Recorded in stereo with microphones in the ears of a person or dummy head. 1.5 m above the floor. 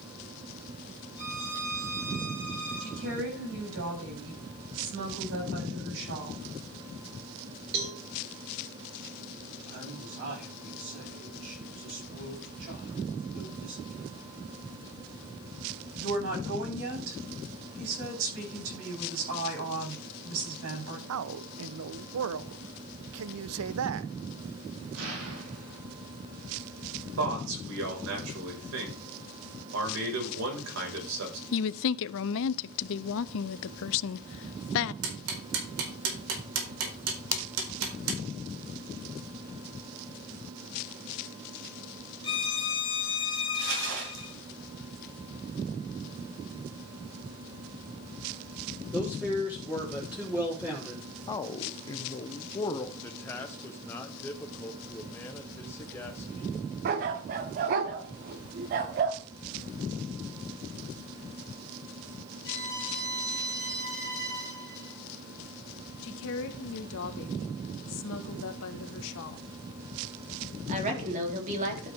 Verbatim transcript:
She carried her new doll baby, smuggled up under her shawl. And I would say she was a spoiled child with discipline. You're not going yet? He said, speaking to me with his eye on Missus Van Burn. How in the world can you say that? Thoughts we all naturally think are made of one kind of substance. You would think it romantic to be walking with the person fat. Those fears were but too well founded. How in the world? The task was not difficult to a man of his sagacity. She carried her new doll baby, smuggled up under her shawl. I reckon, though, he'll be like them.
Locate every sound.
1.2 s a violin: 70° right (ahead or behind), 6.5 m
2.8 s a woman speaking: 75° right (ahead or behind), 7.5 m
7.7 s a cowbell: 55° right (ahead or behind), 4.5 m
9.7 s a man speaking: 55° right (ahead or behind), 9 m
16.0 s a woman speaking: 85° right, 9.5 m
21.1 s a man speaking: 80° right, 0.8 m
24.9 s an explosion: 85° right, 4 m
27.2 s a man speaking: 75° right (ahead or behind), 5 m
31.5 s a woman speaking: 65° left (ahead or behind), 0.6 m
35.0 s ticking: 75° right (ahead or behind), 4.5 m
37.3 s a finger snap: 40° left (ahead or behind), 0.7 m
42.2 s a violin: 25° left (ahead or behind), 2.5 m
43.5 s crumpling: 70° right (ahead or behind), 3.5 m
48.9 s a man speaking: 10° right (ahead or behind), 3.5 m
51.3 s a man speaking: 25° left (ahead or behind), 0.7 m
53.0 s a man speaking: 15° left (ahead or behind), 1.0 m
56.9 s a dog barking: 45° right (ahead or behind), 1.3 m
62.4 s a violin: 65° right (ahead or behind), 6 m
66.0 s a woman speaking: 75° left (ahead or behind), 1.7 m
70.7 s a woman speaking: 40° right (ahead or behind), 3 m